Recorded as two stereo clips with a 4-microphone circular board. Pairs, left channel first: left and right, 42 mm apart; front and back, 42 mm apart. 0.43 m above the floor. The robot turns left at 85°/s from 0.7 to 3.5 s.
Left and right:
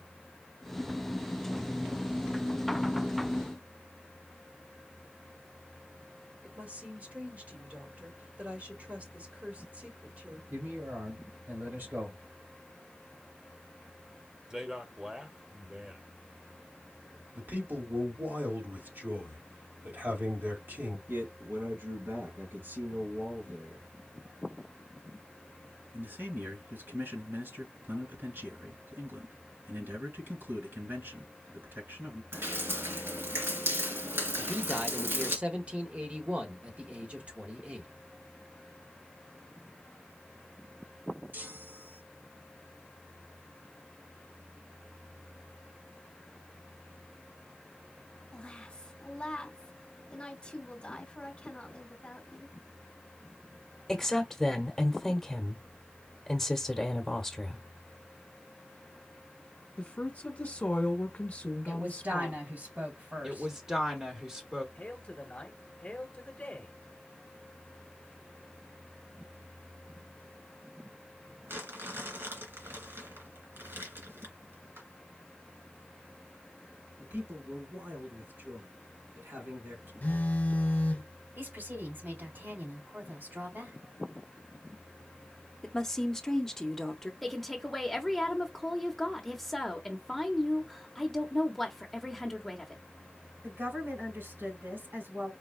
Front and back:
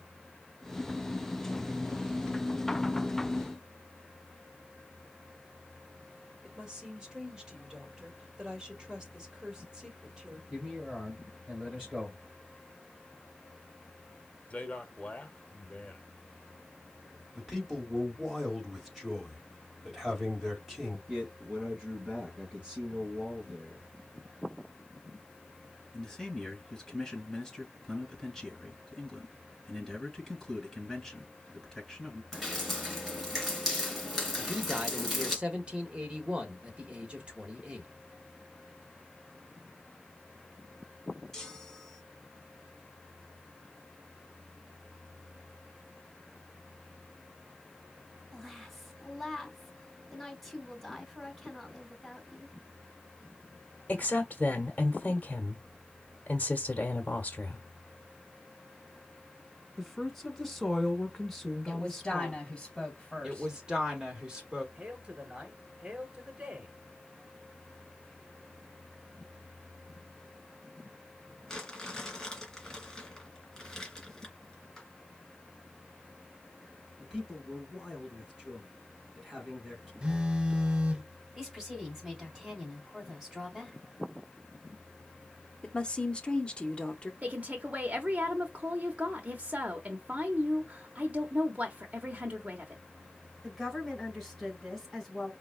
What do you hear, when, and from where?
6.4 s a woman speaking: 120° right, 1.8 m
10.5 s a man speaking: 105° right, 2.5 m
14.5 s a man speaking: 35° right, 1.1 m
17.4 s a man speaking: 100° right, 2 m
21.1 s a man speaking: 115° right, 3 m
25.9 s a man speaking: 80° right, 3 m
32.3 s dripping: 95° right, 3 m
34.4 s a man speaking: 130° right, 1.2 m
41.3 s a chime: 85° right, 3 m
48.3 s a woman speaking: 85° left, 1.2 m
53.9 s a woman speaking: 15° left, 1.0 m
59.8 s a woman speaking: 80° left, 1.1 m
61.7 s a woman speaking: 80° right, 2 m
63.2 s a woman speaking: 145° right, 1.5 m
64.8 s a man speaking: 130° left, 1.4 m
71.5 s crumpling: 80° right, 2.5 m
77.0 s a man speaking: 105° right, 3.5 m
80.0 s a phone buzzing: 115° left, 0.6 m
81.3 s a woman speaking: 110° right, 3 m
85.6 s a woman speaking: 20° left, 0.8 m
87.2 s a woman speaking: 170° left, 0.9 m
93.4 s a woman speaking: 95° right, 3.5 m